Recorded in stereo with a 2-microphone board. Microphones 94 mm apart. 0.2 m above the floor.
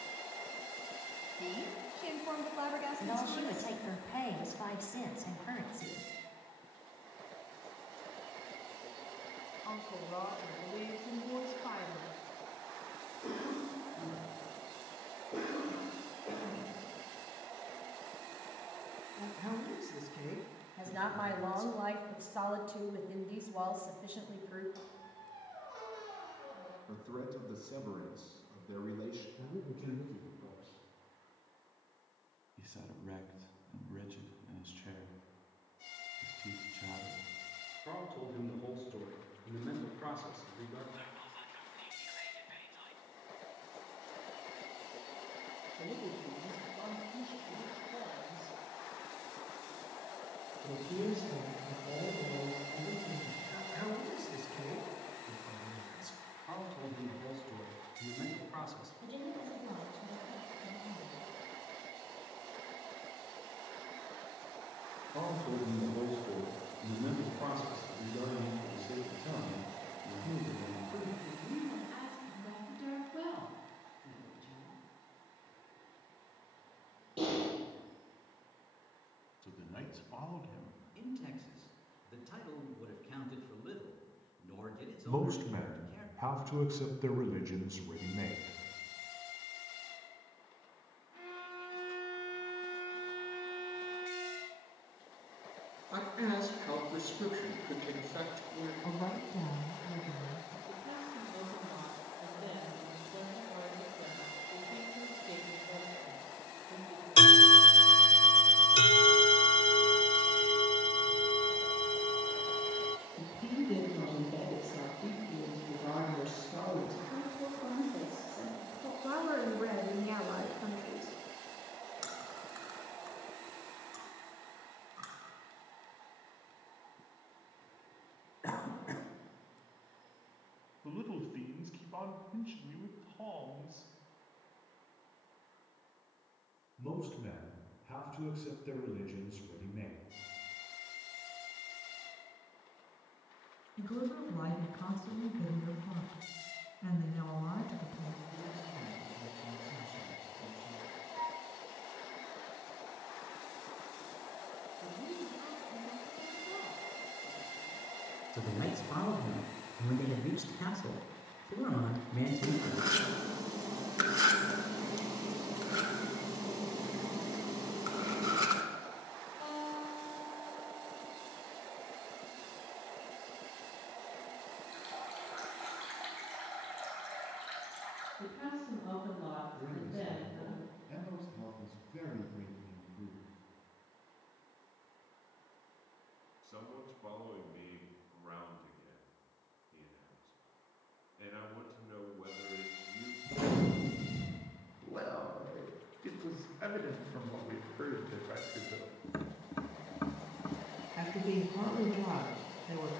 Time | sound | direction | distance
1.4 | a woman speaking | centre (ahead or behind) | 1.0 m
3.0 | a woman speaking | 25° left (ahead or behind) | 1.0 m
9.7 | a woman speaking | 25° left (ahead or behind) | 1.4 m
13.2 | a cough | 15° right (ahead or behind) | 4.5 m
19.2 | a man speaking | 35° right (ahead or behind) | 1.3 m
20.8 | a woman speaking | 20° right (ahead or behind) | 1.3 m
24.8 | a squeak | 35° right (ahead or behind) | 2.5 m
26.9 | a man speaking | 45° right (ahead or behind) | 2.5 m
29.4 | a man speaking | 60° right (ahead or behind) | 4.5 m
32.6 | a man speaking | 20° right (ahead or behind) | 1.2 m
37.9 | a man speaking | 15° right (ahead or behind) | 3.5 m
40.9 | whispering | 20° right (ahead or behind) | 1.2 m
45.8 | a man speaking | 45° right (ahead or behind) | 2.5 m
50.6 | a woman speaking | 65° right (ahead or behind) | 4 m
53.5 | a man speaking | 10° right (ahead or behind) | 1.8 m
56.5 | a man speaking | 5° right (ahead or behind) | 1.8 m
59.0 | a woman speaking | 65° right (ahead or behind) | 4 m
65.1 | a man speaking | 60° right (ahead or behind) | 2.5 m
71.2 | a woman speaking | 15° right (ahead or behind) | 3 m
77.2 | typing on a keyboard | 70° right (ahead or behind) | 4 m
79.4 | a man speaking | 15° left (ahead or behind) | 1.1 m
81.0 | a man speaking | 10° right (ahead or behind) | 2.5 m
85.0 | a man speaking | 35° right (ahead or behind) | 1.1 m
91.1 | a violin | 45° right (ahead or behind) | 3 m
95.9 | a man speaking | 35° right (ahead or behind) | 2.5 m
98.8 | a woman speaking | 30° left (ahead or behind) | 1.2 m
100.7 | a woman speaking | 65° right (ahead or behind) | 3 m
107.2 | a bell | 70° left (ahead or behind) | 0.6 m
113.2 | a woman speaking | centre (ahead or behind) | 5 m
117.1 | a woman speaking | 20° right (ahead or behind) | 2.5 m
119.0 | a woman speaking | 30° right (ahead or behind) | 1.9 m
122.0 | chewing | 40° right (ahead or behind) | 2.5 m
128.4 | a cough | 25° left (ahead or behind) | 1.0 m
130.8 | a man speaking | 15° right (ahead or behind) | 0.9 m
136.8 | a man speaking | centre (ahead or behind) | 4.5 m
143.8 | a woman speaking | 25° left (ahead or behind) | 1.8 m
148.3 | a man speaking | 65° right (ahead or behind) | 4.5 m
151.2 | a flute | 35° right (ahead or behind) | 1.2 m
154.8 | a woman speaking | 45° right (ahead or behind) | 2 m
158.3 | a man speaking | 25° left (ahead or behind) | 1.8 m
162.4 | cutlery clinking | 40° right (ahead or behind) | 0.9 m
169.4 | a guitar | 80° right | 4.5 m
174.7 | a running tap | 5° right (ahead or behind) | 4 m
178.2 | a woman speaking | centre (ahead or behind) | 3.5 m
179.6 | a man speaking | centre (ahead or behind) | 4 m
186.4 | a man speaking | 40° right (ahead or behind) | 2.5 m
193.2 | a gunshot | 70° right (ahead or behind) | 5.5 m
194.8 | a man speaking | 20° right (ahead or behind) | 2.5 m
199.0 | tapping | 35° left (ahead or behind) | 0.6 m
201.0 | a woman speaking | 35° right (ahead or behind) | 1.2 m